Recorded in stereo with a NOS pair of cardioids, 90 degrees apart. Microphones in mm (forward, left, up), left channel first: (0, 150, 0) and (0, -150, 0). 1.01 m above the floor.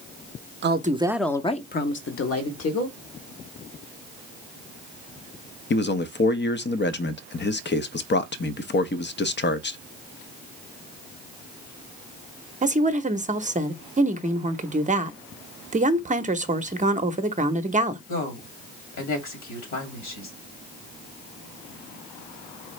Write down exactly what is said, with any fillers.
I'll do that all right, promised the delighted Tiggle. He was only four years in the regiment, and his case was brought to me before he was discharged. As he would have himself said, any greenhorn could do that. The young planter's horse had gone over the ground at a gallop. Go and execute my wishes.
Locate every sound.
0.6 s a woman speaking: 40° right, 0.7 m; by 3.0 s 60° left, 1.6 m
5.7 s a man speaking: 40° left, 0.6 m
12.6 s a woman speaking: 25° right, 0.8 m
18.1 s a woman speaking: 65° left, 2 m